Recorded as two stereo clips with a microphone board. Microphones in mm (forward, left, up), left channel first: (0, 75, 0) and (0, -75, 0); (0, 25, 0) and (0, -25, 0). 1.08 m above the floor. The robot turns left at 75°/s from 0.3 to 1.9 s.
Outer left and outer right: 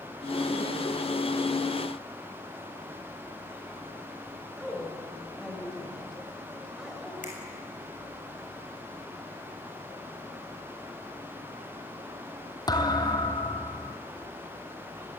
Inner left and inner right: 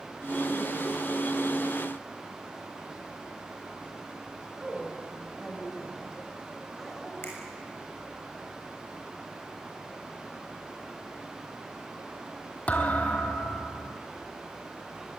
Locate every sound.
4.6 s a woman speaking: centre (ahead or behind), 5.5 m
7.2 s a finger snap: 55° left (ahead or behind), 7 m
12.7 s a thud: 25° left (ahead or behind), 1.5 m